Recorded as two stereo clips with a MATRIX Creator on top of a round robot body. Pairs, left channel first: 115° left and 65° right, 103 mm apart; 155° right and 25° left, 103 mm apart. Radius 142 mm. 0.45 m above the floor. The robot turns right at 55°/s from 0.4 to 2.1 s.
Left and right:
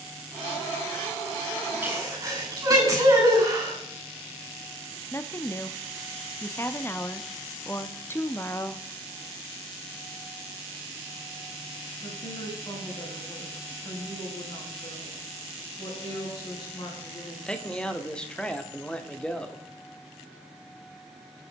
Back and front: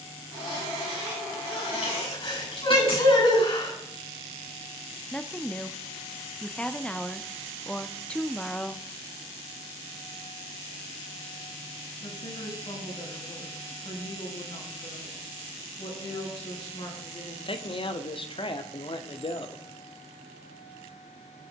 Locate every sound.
1.8 s a sneeze: 140° right, 7 m; by 3.7 s 125° right, 7 m
5.1 s a woman speaking: 140° left, 1.2 m
12.0 s a woman speaking: 165° left, 5.5 m
17.5 s a man speaking: 165° right, 1.7 m